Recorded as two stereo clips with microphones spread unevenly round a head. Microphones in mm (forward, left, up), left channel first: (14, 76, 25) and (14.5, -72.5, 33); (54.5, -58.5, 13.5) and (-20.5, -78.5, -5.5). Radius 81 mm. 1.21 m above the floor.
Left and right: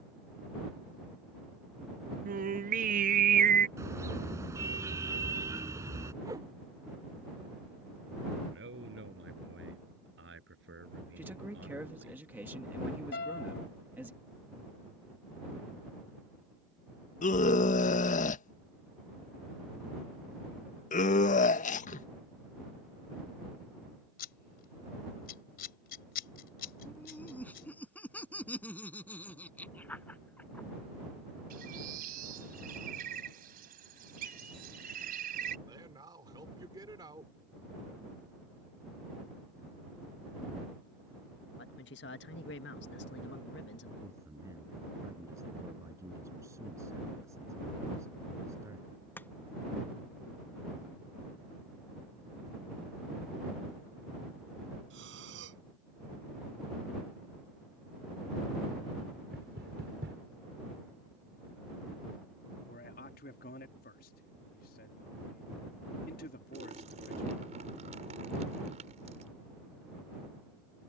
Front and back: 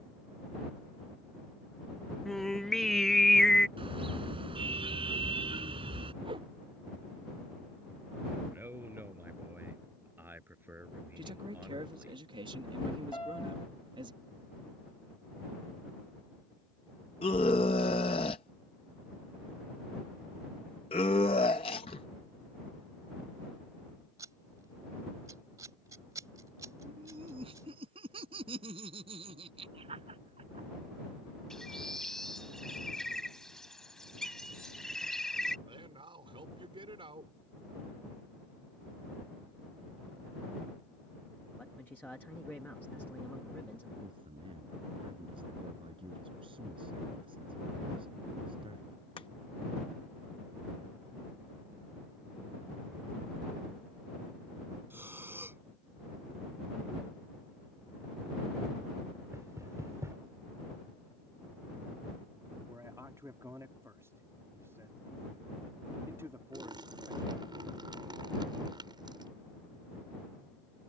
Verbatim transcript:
No, no, my boy. I prefer remaining. He took great care of his education, and when he was grown up, as Ugh. Ugh. And I'll help you get it out. But when she saw a tiny gray mouse nestling among the ribbons of both the men, frightened as they were by Judy's pursuing silhouette since the hours was dark. Where I ought to have gone at first, he said. Into the forest.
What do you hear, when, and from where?
2.2 s singing: 80° right
3.8 s a car horn: 160° right
6.2 s a whoosh: 160° right
8.5 s a man speaking: 100° right
11.2 s a man speaking: 170° right
13.1 s a piano: 75° left
17.2 s a scream: 50° left
24.2 s scissors: 125° left
26.9 s laughter: 170° left
31.5 s a bird: 65° right
35.7 s a man speaking: 155° right
41.6 s a man speaking: 95° left
44.0 s a man speaking: 160° right
49.2 s chopping: 10° left
54.9 s breathing: 100° right
59.3 s knocking: 115° right
62.7 s a man speaking: 120° left
66.5 s a splash: 140° right